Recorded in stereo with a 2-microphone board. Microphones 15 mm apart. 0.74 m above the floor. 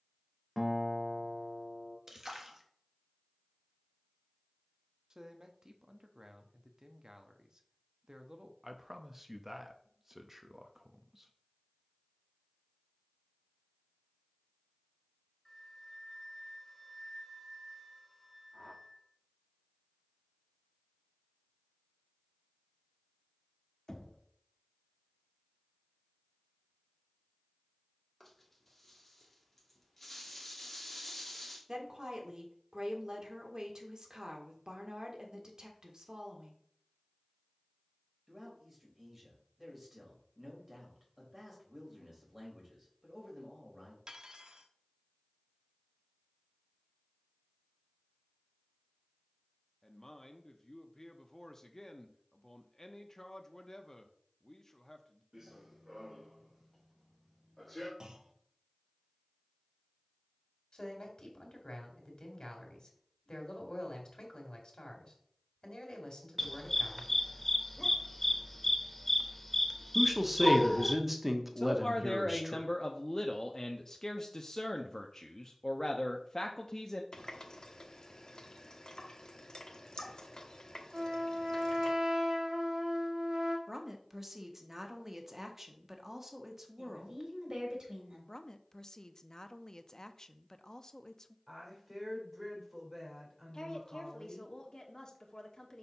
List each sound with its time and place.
0.6 s a guitar: 20° right (ahead or behind), 1.7 m
2.1 s a splash: 35° right (ahead or behind), 1.2 m
5.1 s a man speaking: 50° right (ahead or behind), 0.9 m
8.6 s a man speaking: 20° right (ahead or behind), 0.7 m
15.4 s a flute: 10° left (ahead or behind), 2 m
18.5 s a whoosh: 50° left (ahead or behind), 1.1 m
23.9 s knocking: 50° left (ahead or behind), 1.0 m
28.2 s a rattle: 10° left (ahead or behind), 2 m
31.7 s a woman speaking: 65° right (ahead or behind), 1.6 m
38.3 s a man speaking: 20° right (ahead or behind), 3.5 m
44.1 s cutlery clinking: 80° right, 0.8 m
49.8 s a man speaking: 35° left (ahead or behind), 0.8 m
55.3 s running footsteps: 45° right (ahead or behind), 2.5 m; by 57.9 s 15° left (ahead or behind), 2.5 m
58.0 s a clunk: 65° right (ahead or behind), 1.0 m
60.7 s a man speaking: 70° left (ahead or behind), 2.5 m
66.4 s a dog barking: 20° left (ahead or behind), 1.0 m
70.0 s a man speaking: 10° right (ahead or behind), 1.1 m
71.6 s a man speaking: 35° left (ahead or behind), 0.6 m
77.1 s a running tap: 55° left (ahead or behind), 1.0 m
80.9 s a trumpet: 65° right (ahead or behind), 1.4 m
83.7 s a woman speaking: 20° right (ahead or behind), 1.2 m
86.8 s a woman speaking: 65° right (ahead or behind), 3.5 m
88.3 s a woman speaking: 50° left (ahead or behind), 0.6 m
91.5 s a woman speaking: 5° right (ahead or behind), 3 m
93.5 s a woman speaking: 50° left (ahead or behind), 1.5 m